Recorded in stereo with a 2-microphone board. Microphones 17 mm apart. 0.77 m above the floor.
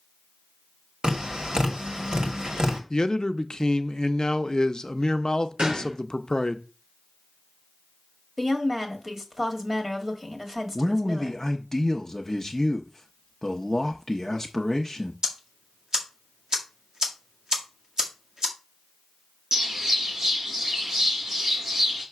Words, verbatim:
The editor became, and now is, a mere mouthpiece of the proprietor. The young man, at least, thought his manner of looking an offense to Where his miller. Where were the ideals of his youth? The lofty aspiration?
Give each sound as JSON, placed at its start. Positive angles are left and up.
{"t": 1.0, "sound": "tapping", "side_deg": -60, "distance_m": 1.8}
{"t": 2.9, "sound": "a man speaking", "side_deg": 45, "distance_m": 0.7}
{"t": 5.6, "sound": "a gunshot", "side_deg": -60, "distance_m": 1.9}
{"t": 8.4, "sound": "a woman speaking", "side_deg": -20, "distance_m": 1.7}
{"t": 10.8, "sound": "a man speaking", "side_deg": 20, "distance_m": 0.7}
{"t": 15.2, "sound": "ticking", "side_deg": -40, "distance_m": 1.8}
{"t": 19.5, "sound": "a bird", "side_deg": -45, "distance_m": 3.0}